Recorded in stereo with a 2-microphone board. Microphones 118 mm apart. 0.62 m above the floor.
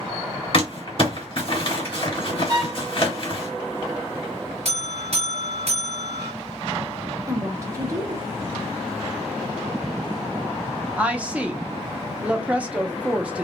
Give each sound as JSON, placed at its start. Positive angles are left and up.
{"t": 0.5, "sound": "crumpling", "side_deg": 50, "distance_m": 1.8}
{"t": 2.5, "sound": "a violin", "side_deg": -30, "distance_m": 0.8}
{"t": 4.7, "sound": "a buzzer", "side_deg": -60, "distance_m": 1.7}
{"t": 7.3, "sound": "a woman speaking", "side_deg": -30, "distance_m": 0.8}
{"t": 11.0, "sound": "a woman speaking", "side_deg": -10, "distance_m": 0.6}